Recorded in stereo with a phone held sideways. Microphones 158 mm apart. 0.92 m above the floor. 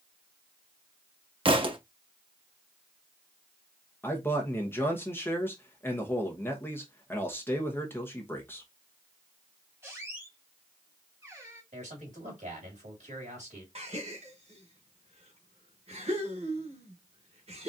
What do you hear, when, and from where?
1.4 s a thud: 35° right (ahead or behind), 0.6 m
4.0 s a man speaking: 15° left (ahead or behind), 0.8 m
9.8 s a squeak: 15° right (ahead or behind), 1.5 m
11.7 s a man speaking: 55° right (ahead or behind), 2 m
13.8 s a gasp: 45° right (ahead or behind), 0.8 m